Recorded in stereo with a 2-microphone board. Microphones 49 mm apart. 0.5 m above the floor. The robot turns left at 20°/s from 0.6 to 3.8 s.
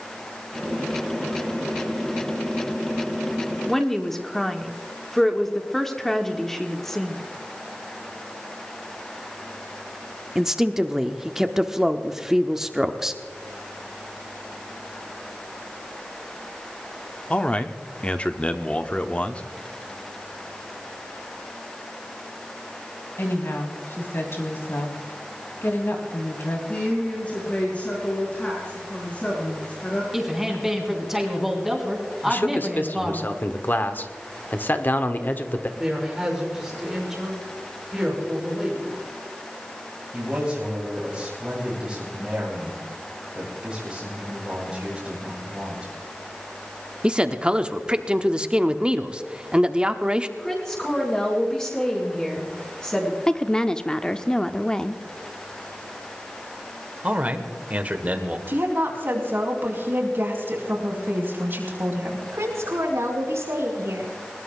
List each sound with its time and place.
3.7 s a woman speaking: 10° left (ahead or behind), 1.3 m
10.3 s a woman speaking: 5° right (ahead or behind), 0.8 m
17.3 s a man speaking: 30° left (ahead or behind), 1.0 m
23.2 s a woman speaking: 55° left (ahead or behind), 3.5 m
26.7 s a woman speaking: 30° left (ahead or behind), 6 m
30.1 s a woman speaking: 5° right (ahead or behind), 4 m
32.3 s a man speaking: 45° left (ahead or behind), 1.3 m
35.8 s a man speaking: 5° right (ahead or behind), 8.5 m
40.1 s a man speaking: 15° right (ahead or behind), 8 m
47.0 s a man speaking: 15° right (ahead or behind), 0.9 m
50.4 s a woman speaking: 15° left (ahead or behind), 5.5 m
53.3 s a woman speaking: 15° left (ahead or behind), 0.8 m
57.0 s a man speaking: 30° right (ahead or behind), 1.8 m
58.5 s a woman speaking: 45° right (ahead or behind), 4 m
62.3 s a woman speaking: 65° right (ahead or behind), 5.5 m